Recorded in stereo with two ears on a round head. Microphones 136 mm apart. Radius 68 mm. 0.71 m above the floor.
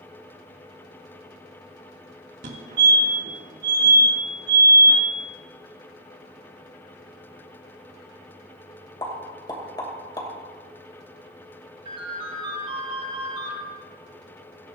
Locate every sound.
2.4 s a fire alarm: 55° right (ahead or behind), 3 m
9.0 s a pop: 25° left (ahead or behind), 2.5 m
11.8 s a ringtone: 35° right (ahead or behind), 6.5 m